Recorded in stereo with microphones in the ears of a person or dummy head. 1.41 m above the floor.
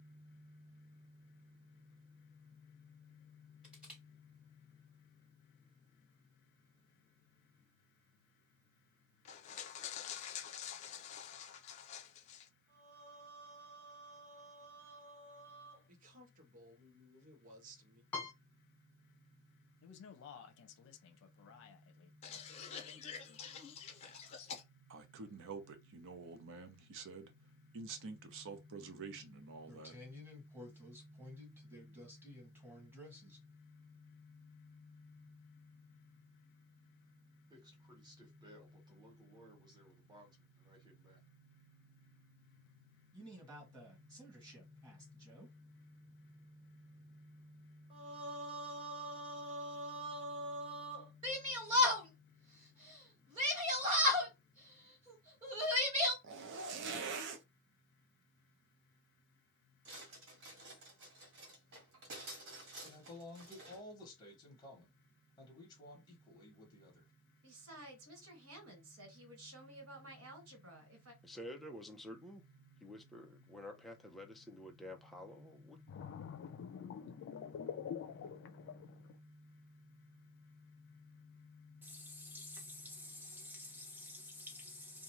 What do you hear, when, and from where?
3.6 s crushing: 5° right (ahead or behind), 1.5 m
9.2 s crushing: 40° left (ahead or behind), 0.6 m
12.7 s singing: 35° right (ahead or behind), 1.1 m
15.9 s a man speaking: 45° right (ahead or behind), 1.0 m
18.1 s a piano: 10° left (ahead or behind), 0.9 m
19.8 s a man speaking: 70° left (ahead or behind), 0.6 m
22.2 s a cough: 40° left (ahead or behind), 1.1 m
24.9 s a man speaking: 70° right (ahead or behind), 0.6 m
29.7 s a man speaking: 10° right (ahead or behind), 1.6 m
37.5 s a man speaking: 20° right (ahead or behind), 0.9 m
43.1 s a man speaking: 10° right (ahead or behind), 1.7 m
47.9 s singing: 25° right (ahead or behind), 1.4 m
51.2 s a shout: 25° right (ahead or behind), 1.1 m
56.2 s a zipper: 65° right (ahead or behind), 0.5 m
59.9 s a drawer: 65° right (ahead or behind), 1.5 m
62.8 s a man speaking: 25° left (ahead or behind), 1.2 m
67.4 s a woman speaking: 85° right, 1.4 m
71.2 s a man speaking: centre (ahead or behind), 0.6 m
75.9 s a splash: 60° left (ahead or behind), 0.5 m
81.8 s a running tap: 10° right (ahead or behind), 0.7 m